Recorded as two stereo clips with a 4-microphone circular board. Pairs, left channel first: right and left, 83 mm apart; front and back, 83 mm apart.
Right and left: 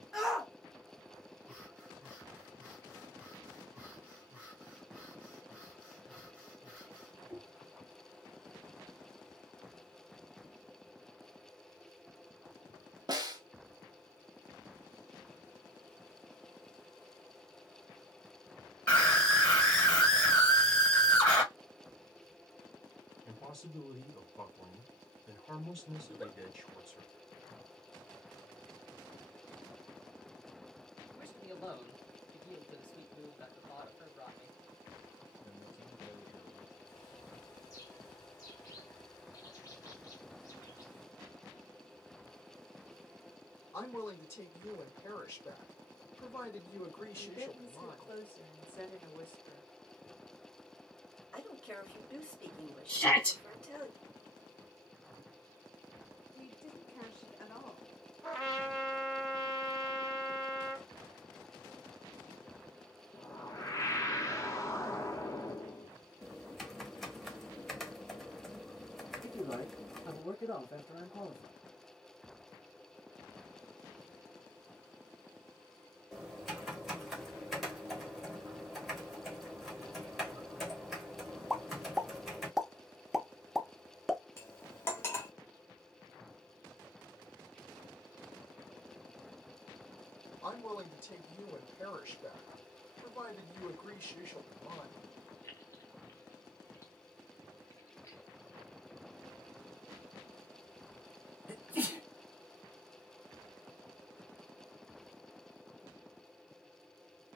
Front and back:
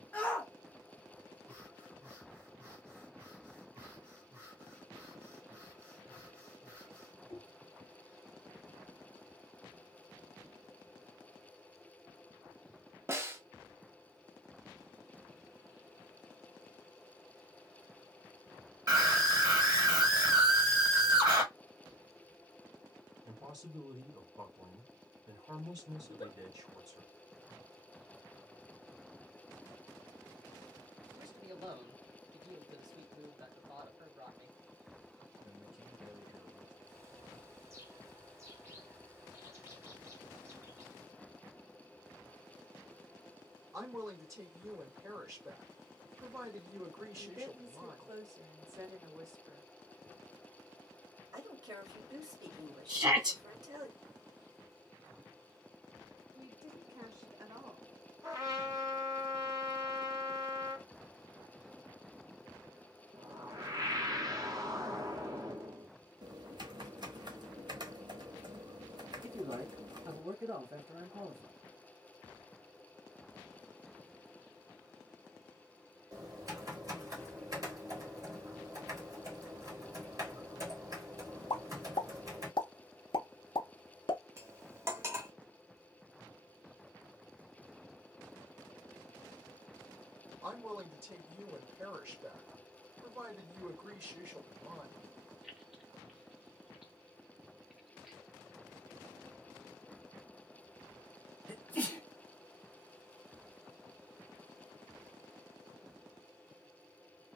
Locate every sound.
0.1 s a shout: 10° left, 0.9 m
1.4 s breathing: 150° left, 1.6 m
7.3 s knocking: 20° left, 1.2 m
13.1 s a snare drum: 125° left, 0.6 m
18.9 s a scream: 160° right, 2.5 m
23.2 s a man speaking: 175° right, 2.5 m
26.0 s a giggle: 5° right, 1.0 m
31.1 s a man speaking: 160° right, 2.0 m
35.4 s a man speaking: 120° right, 1.6 m
36.8 s a bird: 130° right, 1.1 m
43.7 s a woman speaking: 140° right, 1.2 m
47.2 s a woman speaking: 150° right, 1.6 m
51.3 s a woman speaking: 170° right, 1.8 m
52.9 s a shout: 165° right, 2 m
56.3 s a woman speaking: 170° right, 1.3 m
58.2 s a trumpet: 175° right, 1.5 m
63.1 s a whoosh: 140° right, 0.8 m
66.2 s typing on a keyboard: 175° right, 0.8 m
69.2 s a man speaking: 130° right, 2.5 m
76.1 s typing on a keyboard: 175° left, 1.6 m
81.5 s a pop: straight ahead, 0.6 m
84.4 s cutlery clinking: 135° right, 0.8 m
90.4 s a woman speaking: 135° right, 1.6 m
95.4 s keys jangling: 100° right, 0.7 m
101.5 s a sneeze: 50° left, 1.0 m